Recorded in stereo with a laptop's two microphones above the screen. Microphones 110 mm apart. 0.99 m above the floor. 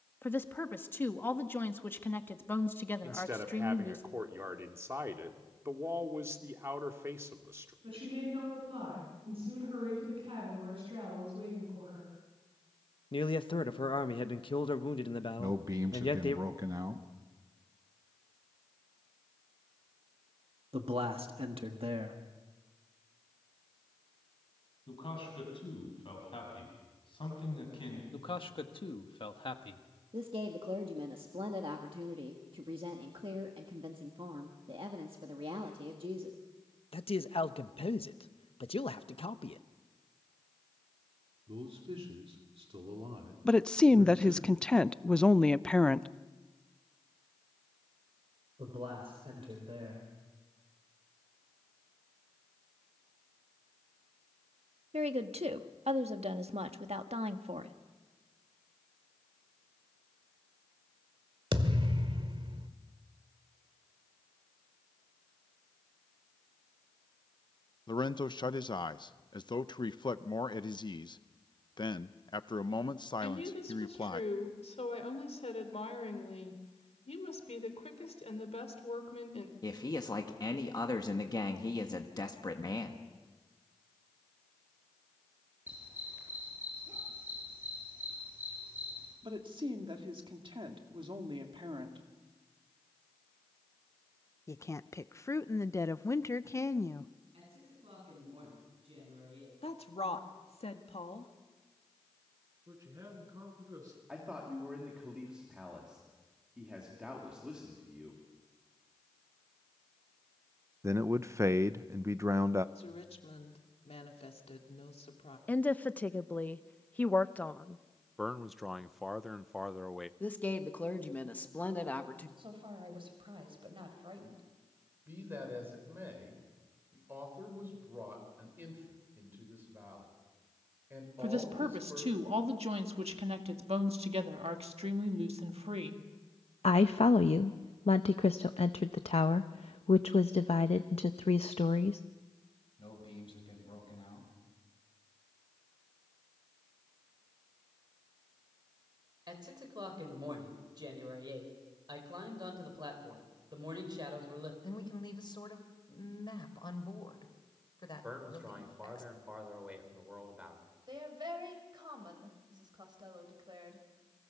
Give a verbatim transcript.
For this purpose, too, all the joints which connect its bones together are Instead of extremely having a loosened. courtyard inside it, the wall was the outer face of the But street. she made no reply, and soon hurried to the cabin where Estrella was waiting for her. Nearly a third of her army had been killed or wounded in the battle, No beams and had yet been they broken out. The blast entered there. Lukashka too felt happy, something akin. Lukashka too felt happy. This gave the clergyman a splendid opportunity to present in clear and convincing form the evidence for the reality of Jesus. That is, I'll compose it, but you'll have to copy it. Those visions still alive. But it seemed that his content was only apparent. The blast entered there. Very good, too. Others have done as much without dying for it. Lorenzo shut his eyes, as though to reflect more at his ease. Then, after a moment's silence, I knew this he replied, was true, so I only said admiringly, "You must be the quickest and the best workman in..." If he is like any others in the gang, he is a desperate man. But it seemed that his content was only apparent. You can't pick fruit in the dead of winter, can you? At six o'clock in the morning, January eighth. That's rot, said Paul. But you hadn't conquered us. I thought you were in the Caliph's palace. He has doubtless listened to you. Then it would fade and be drowned out. Sir Richmond manifested no surprise. Indefatigably, he worked on. Byrne was drawing farther and farther away. This gave the clergyman a splendid opportunity. So far I was surprised, but not frightened. Be that as it may, the author was brought an infant into this valley. And for this purpose, too, all the joints which connect its bones together are extremely loose and free. I follow you. Monte Cristo entered the tower, which was divided into three stories. No beams had been broken out. At six o'clock in the morning, January eighth, I climbed onto the platform. The morning shadows were lifted. Then we can leave a sort of map on board. For that Byrne was drawing farther and farther away from the world about him. They are very common, Missus Costello declared.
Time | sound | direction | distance
0.2 | a woman speaking | 20° left (ahead or behind) | 1.7 m
3.0 | a man speaking | 25° right (ahead or behind) | 2.5 m
7.8 | a woman speaking | 60° right (ahead or behind) | 9 m
13.1 | a man speaking | 55° left (ahead or behind) | 1.0 m
15.4 | a man speaking | 35° right (ahead or behind) | 1.0 m
20.7 | a man speaking | 60° right (ahead or behind) | 1.4 m
24.9 | a man speaking | 55° left (ahead or behind) | 6.5 m
28.1 | a man speaking | 55° left (ahead or behind) | 1.4 m
30.1 | a woman speaking | 55° right (ahead or behind) | 1.5 m
36.9 | a man speaking | 65° left (ahead or behind) | 0.9 m
41.5 | a man speaking | 60° right (ahead or behind) | 2.5 m
43.5 | a woman speaking | 10° left (ahead or behind) | 0.6 m
48.6 | a man speaking | 60° right (ahead or behind) | 4 m
54.9 | a woman speaking | 80° right | 1.2 m
61.5 | a thud | 55° right (ahead or behind) | 1.5 m
67.9 | a man speaking | 45° left (ahead or behind) | 0.7 m
73.2 | a woman speaking | 85° left | 3 m
79.6 | a man speaking | 40° left (ahead or behind) | 1.2 m
85.7 | a dog barking | 20° right (ahead or behind) | 6.5 m
89.2 | a woman speaking | 55° right (ahead or behind) | 2 m
94.5 | a woman speaking | 30° left (ahead or behind) | 0.6 m
97.3 | a man speaking | 65° right (ahead or behind) | 8.5 m
99.6 | a woman speaking | 70° left (ahead or behind) | 1.8 m
102.7 | a man speaking | 30° right (ahead or behind) | 9 m
104.1 | a man speaking | 10° right (ahead or behind) | 2.5 m
110.8 | a man speaking | 25° right (ahead or behind) | 0.7 m
112.8 | a woman speaking | 80° left | 3 m
115.5 | a woman speaking | 15° left (ahead or behind) | 0.6 m
118.2 | a man speaking | centre (ahead or behind) | 0.6 m
120.2 | a woman speaking | 15° left (ahead or behind) | 1.2 m
122.4 | a woman speaking | 55° right (ahead or behind) | 4 m
125.1 | a man speaking | 20° right (ahead or behind) | 4.5 m
131.2 | a woman speaking | 75° right (ahead or behind) | 1.8 m
136.6 | a woman speaking | 75° left (ahead or behind) | 0.6 m
142.8 | a man speaking | 50° left (ahead or behind) | 5.5 m
149.3 | a man speaking | 45° right (ahead or behind) | 4 m
154.6 | a woman speaking | 45° left (ahead or behind) | 3.5 m
158.0 | a man speaking | 15° right (ahead or behind) | 3 m
160.9 | a woman speaking | 45° right (ahead or behind) | 5.5 m